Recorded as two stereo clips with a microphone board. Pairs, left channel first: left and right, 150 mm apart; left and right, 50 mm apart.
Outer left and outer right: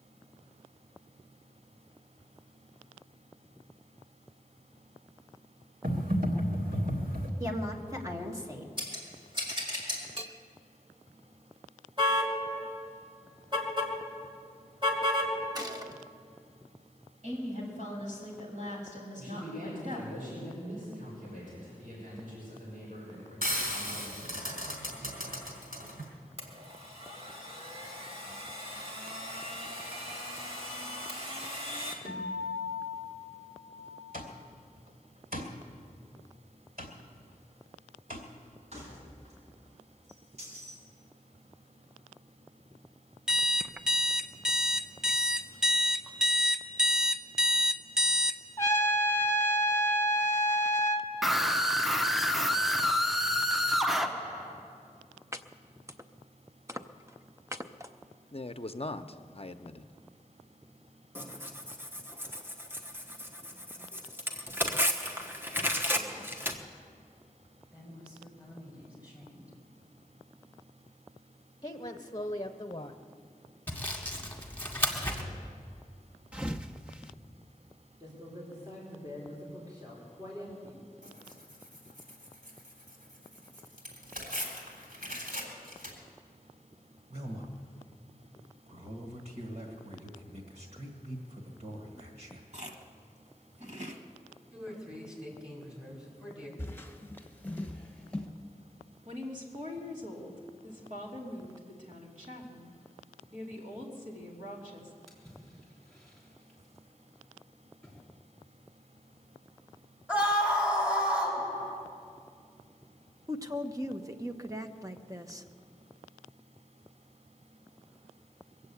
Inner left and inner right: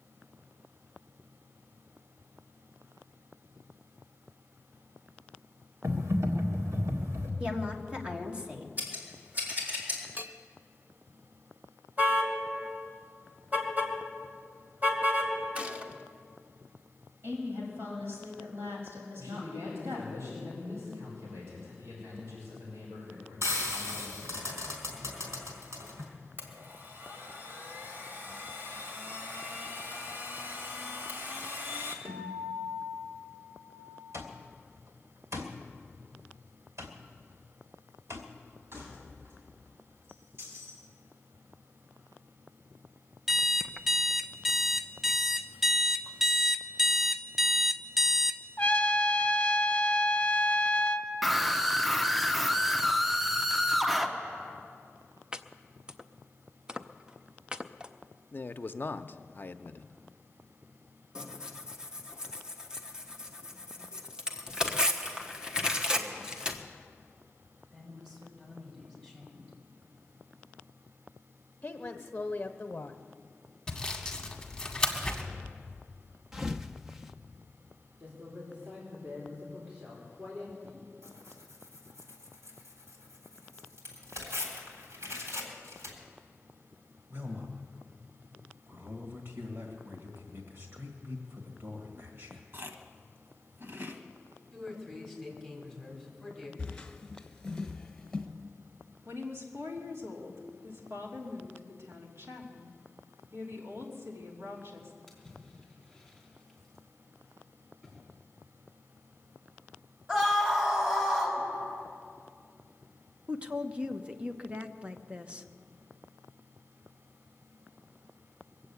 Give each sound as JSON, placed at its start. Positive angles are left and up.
{"t": 5.8, "sound": "typing on a keyboard", "side_deg": -80, "distance_m": 1.9}
{"t": 7.4, "sound": "a woman speaking", "side_deg": -20, "distance_m": 1.8}
{"t": 8.8, "sound": "scissors", "side_deg": -35, "distance_m": 4.0}
{"t": 10.2, "sound": "a bell", "side_deg": -45, "distance_m": 1.0}
{"t": 12.0, "sound": "a car horn", "side_deg": -35, "distance_m": 2.5}
{"t": 15.6, "sound": "a gunshot", "side_deg": -25, "distance_m": 1.0}
{"t": 17.2, "sound": "a woman speaking", "side_deg": -55, "distance_m": 6.5}
{"t": 19.2, "sound": "a man speaking", "side_deg": -70, "distance_m": 6.5}
{"t": 23.4, "sound": "frying", "side_deg": -80, "distance_m": 4.5}
{"t": 26.4, "sound": "a blender", "side_deg": -45, "distance_m": 2.0}
{"t": 32.0, "sound": "a guitar", "side_deg": -90, "distance_m": 2.5}
{"t": 34.1, "sound": "an alarm clock", "side_deg": -75, "distance_m": 2.5}
{"t": 38.7, "sound": "keys jangling", "side_deg": -50, "distance_m": 6.5}
{"t": 43.3, "sound": "an alarm clock", "side_deg": -5, "distance_m": 0.5}
{"t": 48.6, "sound": "a trumpet", "side_deg": 20, "distance_m": 0.8}
{"t": 51.2, "sound": "a scream", "side_deg": 0, "distance_m": 0.9}
{"t": 55.3, "sound": "chopping", "side_deg": -20, "distance_m": 0.5}
{"t": 58.3, "sound": "a man speaking", "side_deg": 40, "distance_m": 0.6}
{"t": 61.1, "sound": "tearing paper", "side_deg": -15, "distance_m": 1.2}
{"t": 67.7, "sound": "a woman speaking", "side_deg": -10, "distance_m": 5.5}
{"t": 71.6, "sound": "a woman speaking", "side_deg": 30, "distance_m": 0.9}
{"t": 73.7, "sound": "sawing", "side_deg": 10, "distance_m": 1.9}
{"t": 76.3, "sound": "a thud", "side_deg": -10, "distance_m": 0.7}
{"t": 78.0, "sound": "a man speaking", "side_deg": -25, "distance_m": 4.5}
{"t": 81.0, "sound": "tearing paper", "side_deg": -75, "distance_m": 3.5}
{"t": 87.1, "sound": "a man speaking", "side_deg": -65, "distance_m": 1.7}
{"t": 92.5, "sound": "chewing", "side_deg": -50, "distance_m": 1.3}
{"t": 94.5, "sound": "a man speaking", "side_deg": -5, "distance_m": 4.5}
{"t": 96.6, "sound": "footsteps", "side_deg": 15, "distance_m": 1.3}
{"t": 99.0, "sound": "a woman speaking", "side_deg": -60, "distance_m": 3.0}
{"t": 105.1, "sound": "a splash", "side_deg": 0, "distance_m": 4.0}
{"t": 110.1, "sound": "a scream", "side_deg": -10, "distance_m": 3.5}
{"t": 113.3, "sound": "a woman speaking", "side_deg": -25, "distance_m": 0.9}